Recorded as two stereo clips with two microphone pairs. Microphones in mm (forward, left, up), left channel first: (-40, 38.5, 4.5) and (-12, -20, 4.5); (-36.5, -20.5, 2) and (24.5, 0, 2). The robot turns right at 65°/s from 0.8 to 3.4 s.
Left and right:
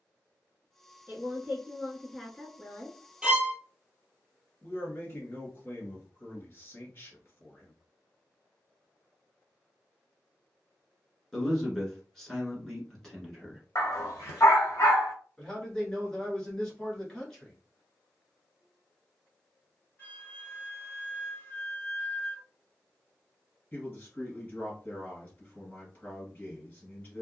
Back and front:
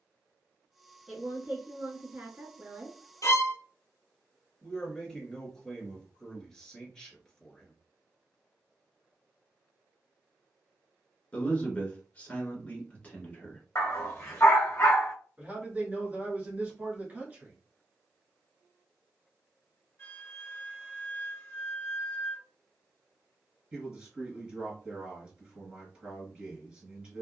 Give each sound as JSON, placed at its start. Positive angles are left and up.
{"t": 1.1, "sound": "a woman speaking", "azimuth_deg": -45, "distance_m": 1.2}
{"t": 3.2, "sound": "a violin", "azimuth_deg": -140, "distance_m": 0.7}
{"t": 4.6, "sound": "a man speaking", "azimuth_deg": 125, "distance_m": 1.7}
{"t": 11.3, "sound": "a man speaking", "azimuth_deg": -170, "distance_m": 1.3}
{"t": 13.8, "sound": "a dog barking", "azimuth_deg": 160, "distance_m": 1.5}
{"t": 15.4, "sound": "a man speaking", "azimuth_deg": 55, "distance_m": 1.4}
{"t": 20.0, "sound": "a flute", "azimuth_deg": 170, "distance_m": 1.7}
{"t": 23.7, "sound": "a man speaking", "azimuth_deg": 80, "distance_m": 2.0}